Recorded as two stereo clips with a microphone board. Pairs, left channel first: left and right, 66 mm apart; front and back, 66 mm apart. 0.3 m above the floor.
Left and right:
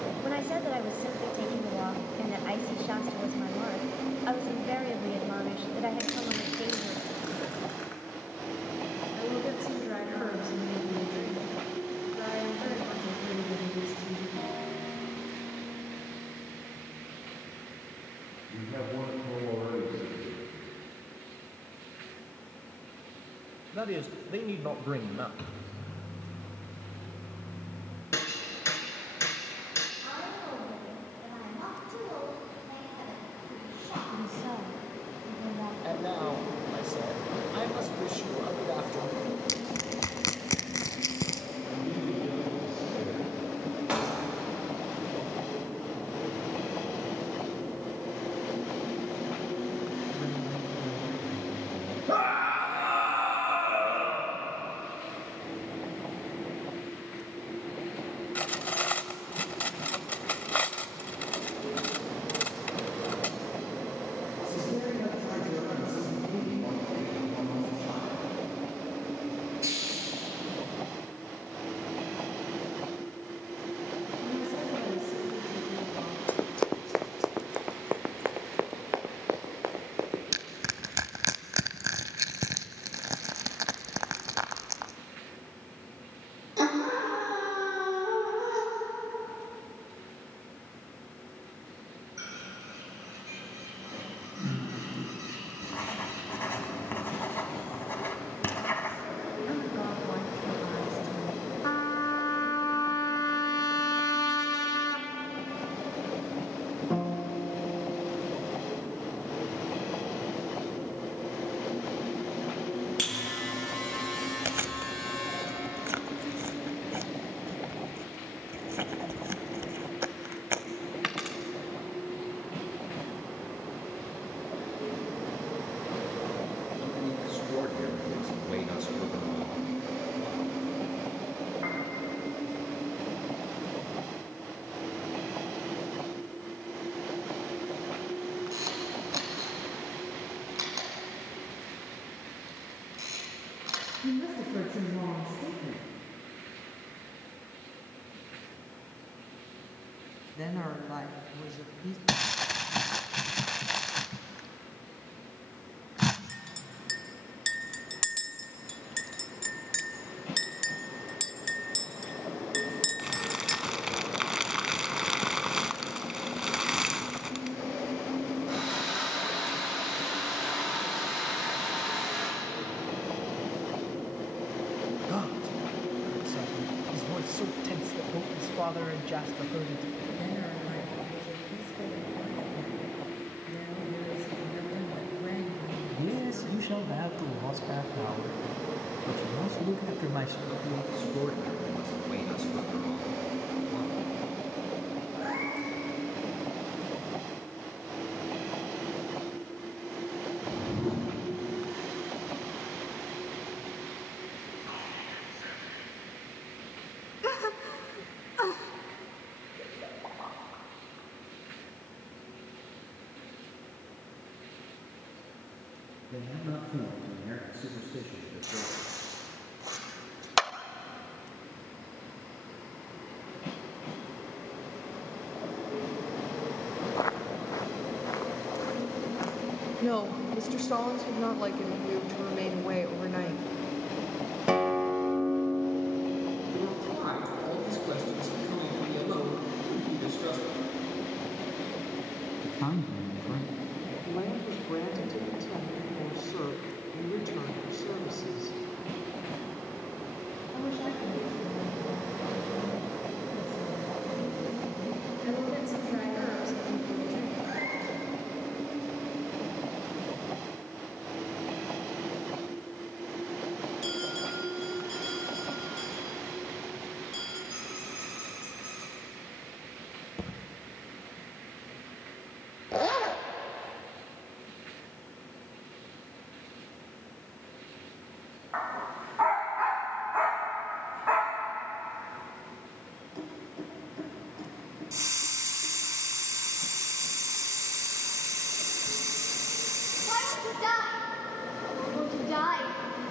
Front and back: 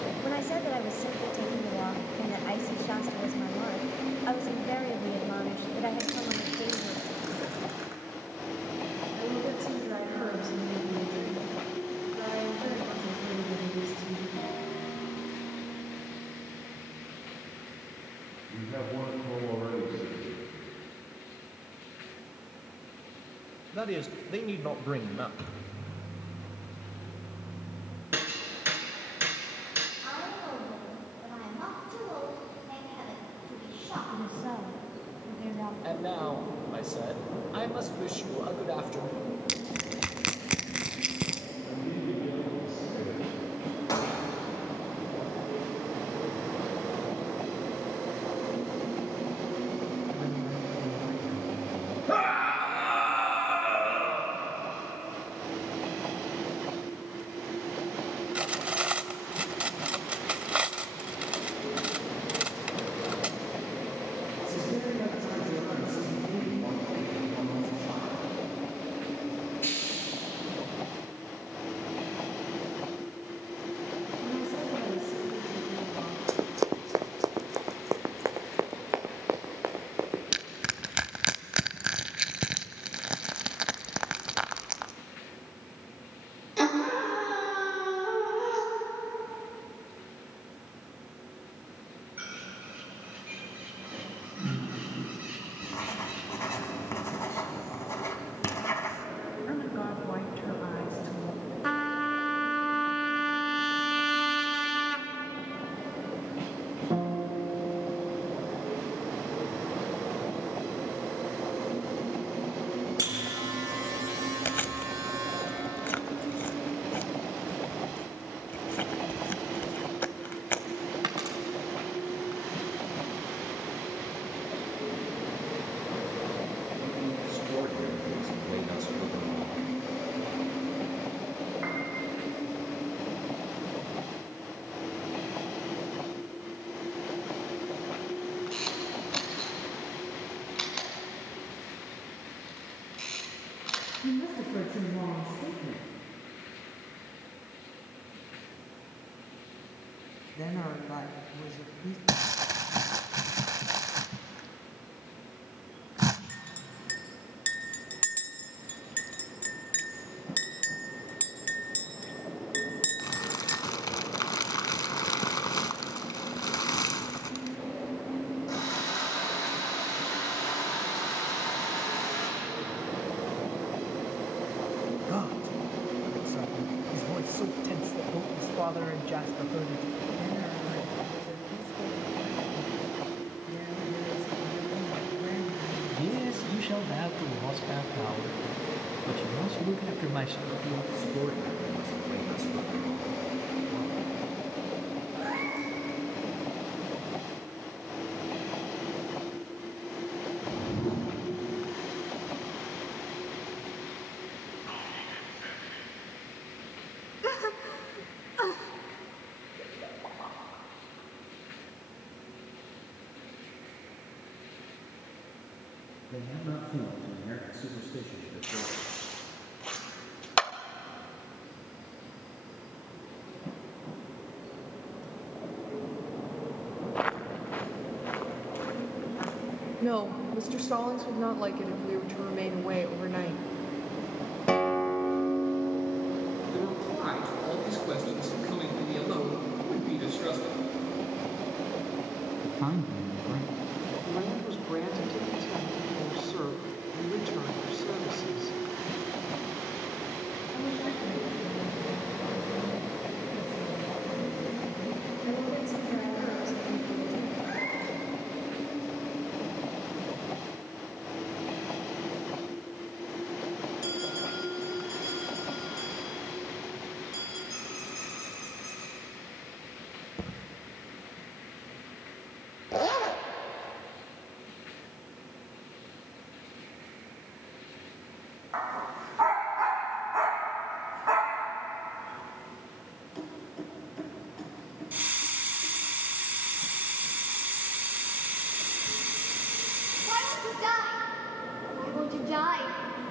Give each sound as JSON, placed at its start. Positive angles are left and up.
{"t": 0.2, "sound": "a woman speaking", "azimuth_deg": -35, "distance_m": 1.2}
{"t": 6.0, "sound": "crushing", "azimuth_deg": 150, "distance_m": 4.0}
{"t": 9.2, "sound": "a woman speaking", "azimuth_deg": -160, "distance_m": 5.0}
{"t": 14.3, "sound": "a guitar", "azimuth_deg": -20, "distance_m": 6.5}
{"t": 18.5, "sound": "a man speaking", "azimuth_deg": -105, "distance_m": 8.0}
{"t": 23.7, "sound": "a man speaking", "azimuth_deg": -105, "distance_m": 1.0}
{"t": 25.4, "sound": "a microwave", "azimuth_deg": 145, "distance_m": 2.0}
{"t": 28.1, "sound": "hammering", "azimuth_deg": 130, "distance_m": 2.0}
{"t": 30.0, "sound": "a woman speaking", "azimuth_deg": -115, "distance_m": 9.5}
{"t": 34.1, "sound": "a woman speaking", "azimuth_deg": -115, "distance_m": 2.5}
{"t": 35.8, "sound": "a man speaking", "azimuth_deg": -130, "distance_m": 1.5}
{"t": 39.5, "sound": "crushing", "azimuth_deg": 110, "distance_m": 0.8}
{"t": 41.7, "sound": "a man speaking", "azimuth_deg": 15, "distance_m": 5.0}
{"t": 43.9, "sound": "breaking glass", "azimuth_deg": -20, "distance_m": 8.0}
{"t": 50.1, "sound": "a man speaking", "azimuth_deg": 150, "distance_m": 5.5}
{"t": 52.1, "sound": "a scream", "azimuth_deg": -75, "distance_m": 6.0}
{"t": 58.4, "sound": "cutlery clinking", "azimuth_deg": 130, "distance_m": 0.7}
{"t": 64.4, "sound": "a man speaking", "azimuth_deg": -125, "distance_m": 8.0}
{"t": 69.6, "sound": "a hiss", "azimuth_deg": -55, "distance_m": 3.0}
{"t": 74.2, "sound": "a woman speaking", "azimuth_deg": -95, "distance_m": 3.0}
{"t": 76.3, "sound": "running footsteps", "azimuth_deg": 145, "distance_m": 0.7}
{"t": 80.3, "sound": "crushing", "azimuth_deg": -105, "distance_m": 0.5}
{"t": 86.6, "sound": "a scream", "azimuth_deg": -90, "distance_m": 7.5}
{"t": 92.2, "sound": "a bird", "azimuth_deg": -120, "distance_m": 6.5}
{"t": 95.6, "sound": "writing", "azimuth_deg": 35, "distance_m": 1.4}
{"t": 99.5, "sound": "a woman speaking", "azimuth_deg": 40, "distance_m": 2.5}
{"t": 101.6, "sound": "a trumpet", "azimuth_deg": 95, "distance_m": 1.6}
{"t": 106.9, "sound": "a guitar", "azimuth_deg": -170, "distance_m": 8.5}
{"t": 113.0, "sound": "a buzzer", "azimuth_deg": 175, "distance_m": 6.0}
{"t": 114.5, "sound": "chewing", "azimuth_deg": -50, "distance_m": 0.6}
{"t": 121.0, "sound": "a dropped coin", "azimuth_deg": -175, "distance_m": 1.4}
{"t": 126.8, "sound": "a man speaking", "azimuth_deg": -165, "distance_m": 4.0}
{"t": 131.6, "sound": "a piano", "azimuth_deg": -110, "distance_m": 6.5}
{"t": 138.5, "sound": "a camera shutter", "azimuth_deg": -75, "distance_m": 3.0}
{"t": 144.0, "sound": "a woman speaking", "azimuth_deg": -25, "distance_m": 4.0}
{"t": 150.3, "sound": "a woman speaking", "azimuth_deg": 0, "distance_m": 2.5}
{"t": 152.1, "sound": "crumpling", "azimuth_deg": 175, "distance_m": 0.6}
{"t": 156.3, "sound": "a clink", "azimuth_deg": 20, "distance_m": 0.8}
{"t": 163.0, "sound": "crumpling", "azimuth_deg": -10, "distance_m": 0.6}
{"t": 168.5, "sound": "sawing", "azimuth_deg": -15, "distance_m": 8.5}
{"t": 175.1, "sound": "a man speaking", "azimuth_deg": -150, "distance_m": 1.1}
{"t": 180.2, "sound": "a woman speaking", "azimuth_deg": 135, "distance_m": 4.0}
{"t": 185.9, "sound": "a man speaking", "azimuth_deg": -110, "distance_m": 1.9}
{"t": 190.5, "sound": "a man speaking", "azimuth_deg": 165, "distance_m": 3.5}
{"t": 195.2, "sound": "a cat meowing", "azimuth_deg": -135, "distance_m": 4.5}
{"t": 200.4, "sound": "a whoosh", "azimuth_deg": -10, "distance_m": 5.0}
{"t": 204.6, "sound": "whispering", "azimuth_deg": -55, "distance_m": 4.5}
{"t": 207.2, "sound": "a gasp", "azimuth_deg": 45, "distance_m": 0.8}
{"t": 209.6, "sound": "a pop", "azimuth_deg": -15, "distance_m": 6.5}
{"t": 216.1, "sound": "a man speaking", "azimuth_deg": -40, "distance_m": 3.5}
{"t": 218.4, "sound": "tearing paper", "azimuth_deg": -75, "distance_m": 3.0}
{"t": 220.4, "sound": "a clap", "azimuth_deg": 0, "distance_m": 0.6}
{"t": 226.9, "sound": "footsteps", "azimuth_deg": 70, "distance_m": 0.9}
{"t": 229.8, "sound": "a woman speaking", "azimuth_deg": 150, "distance_m": 1.1}
{"t": 234.5, "sound": "a guitar", "azimuth_deg": -45, "distance_m": 1.5}
{"t": 236.5, "sound": "a man speaking", "azimuth_deg": -100, "distance_m": 5.0}
{"t": 242.4, "sound": "a man speaking", "azimuth_deg": 125, "distance_m": 2.5}
{"t": 244.1, "sound": "a woman speaking", "azimuth_deg": 95, "distance_m": 2.5}
{"t": 250.5, "sound": "a woman speaking", "azimuth_deg": 35, "distance_m": 2.5}
{"t": 255.2, "sound": "a woman speaking", "azimuth_deg": -10, "distance_m": 5.5}
{"t": 257.4, "sound": "a cat meowing", "azimuth_deg": -55, "distance_m": 3.0}
{"t": 263.8, "sound": "a bell", "azimuth_deg": 5, "distance_m": 6.5}
{"t": 267.5, "sound": "a squeak", "azimuth_deg": -25, "distance_m": 9.0}
{"t": 270.2, "sound": "a thud", "azimuth_deg": 5, "distance_m": 1.9}
{"t": 272.7, "sound": "a zipper", "azimuth_deg": 15, "distance_m": 2.5}
{"t": 278.5, "sound": "a dog barking", "azimuth_deg": -150, "distance_m": 4.0}
{"t": 283.1, "sound": "keys jangling", "azimuth_deg": -85, "distance_m": 5.0}
{"t": 284.9, "sound": "a hiss", "azimuth_deg": -115, "distance_m": 1.1}
{"t": 290.1, "sound": "a shout", "azimuth_deg": 155, "distance_m": 2.0}